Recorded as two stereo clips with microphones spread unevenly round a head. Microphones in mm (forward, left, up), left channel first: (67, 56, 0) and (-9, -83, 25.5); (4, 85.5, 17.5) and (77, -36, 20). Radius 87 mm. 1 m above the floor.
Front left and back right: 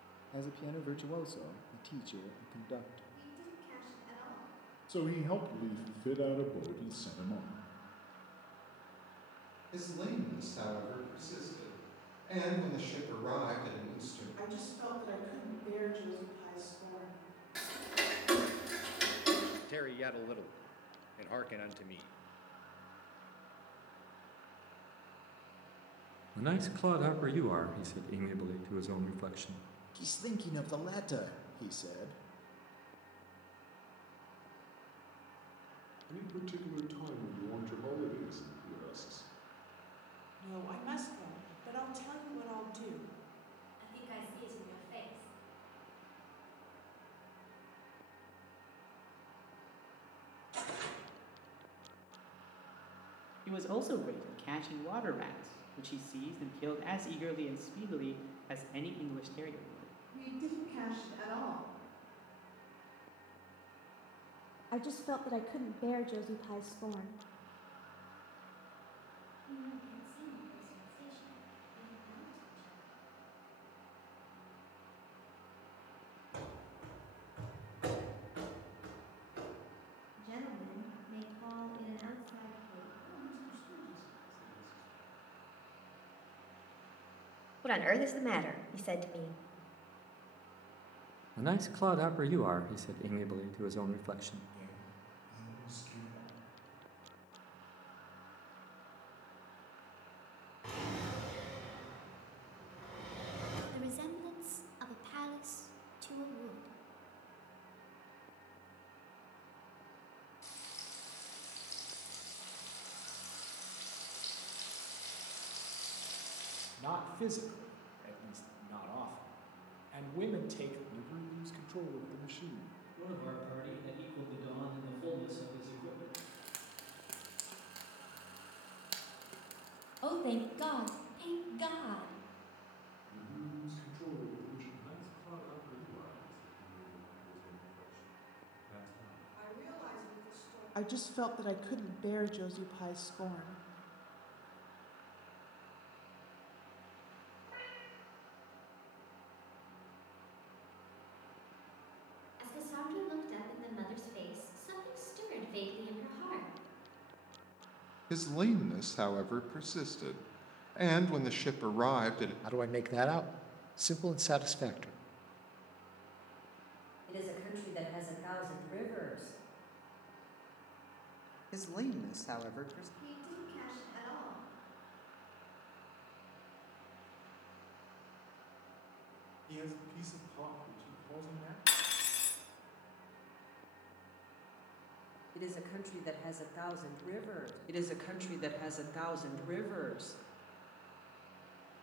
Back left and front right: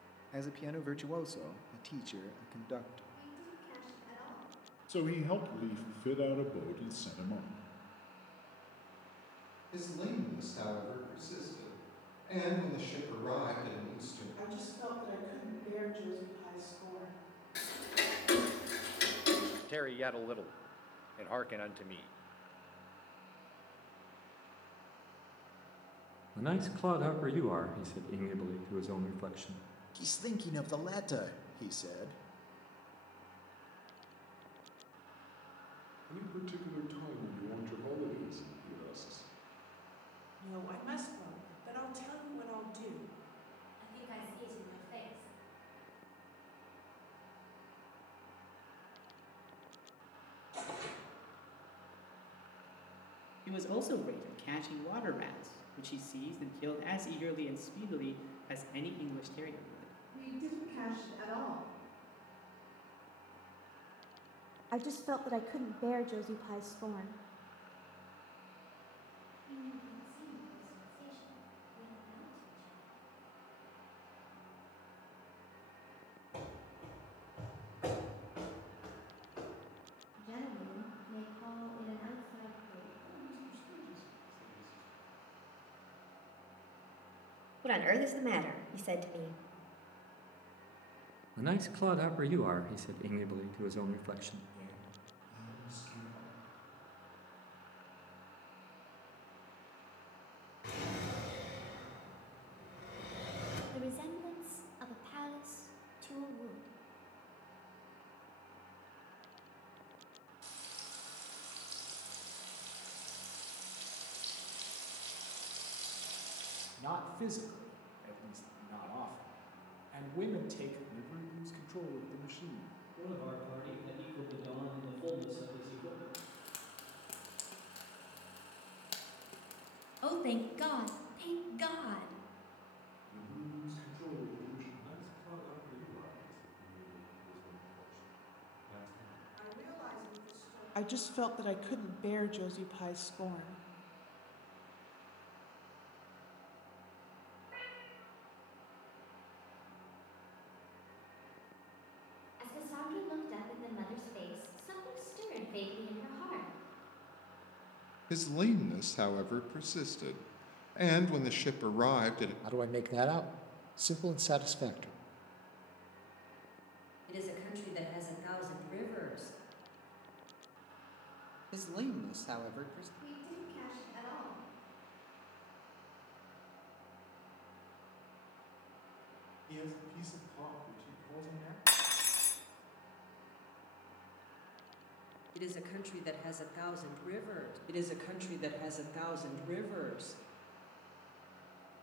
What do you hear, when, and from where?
0.3 s a man speaking: 35° left, 0.6 m
3.1 s a woman speaking: 170° right, 3.5 m
4.9 s a man speaking: 110° left, 0.7 m
9.7 s a man speaking: straight behind, 4.5 m
14.4 s a woman speaking: 115° right, 6 m
17.6 s ticking: 155° left, 1.4 m
19.7 s a man speaking: 40° left, 0.5 m
26.4 s a man speaking: 145° right, 0.8 m
29.9 s a man speaking: 85° left, 0.7 m
36.1 s a man speaking: 65° right, 2.5 m
40.4 s a woman speaking: 70° right, 2.5 m
43.8 s a woman speaking: 90° right, 6 m
50.5 s tearing paper: 130° right, 1.3 m
53.5 s a man speaking: 155° left, 1.0 m
60.1 s a woman speaking: 80° right, 2.5 m
64.7 s a woman speaking: 10° left, 0.6 m
69.5 s a woman speaking: 130° right, 4 m
76.3 s running footsteps: 110° right, 3 m; by 79.5 s 155° right, 5 m
80.2 s a woman speaking: 165° right, 1.7 m
83.0 s a man speaking: 45° right, 7 m
87.6 s a woman speaking: 25° right, 1.2 m
91.4 s a man speaking: 50° right, 0.7 m
94.5 s a man speaking: 160° right, 4 m
100.6 s a drawer: 150° left, 2.5 m
103.7 s a woman speaking: 140° right, 1.1 m
110.4 s frying: 10° right, 3 m
116.8 s a man speaking: 75° right, 1.5 m
120.9 s a man speaking: 175° right, 1.0 m
123.0 s a man speaking: 115° right, 3 m
126.1 s frying: straight behind, 0.9 m
130.0 s a woman speaking: 120° left, 1.3 m
133.1 s a man speaking: 80° right, 3 m
134.7 s a man speaking: 15° right, 5 m
139.4 s a woman speaking: 80° right, 4 m
140.8 s a woman speaking: 100° left, 0.6 m
147.4 s a cat meowing: 50° right, 6.5 m
152.4 s a woman speaking: 160° right, 3.5 m
158.1 s a man speaking: 140° left, 0.5 m
162.4 s a man speaking: 25° right, 0.5 m
167.1 s a woman speaking: 140° left, 1.9 m
171.5 s a man speaking: 10° right, 1.0 m
173.0 s a woman speaking: 135° right, 6.5 m
179.5 s a man speaking: 175° right, 2 m
181.7 s cutlery clinking: 50° left, 1.0 m
185.3 s a woman speaking: 130° left, 1.0 m
187.7 s a woman speaking: 30° right, 1.8 m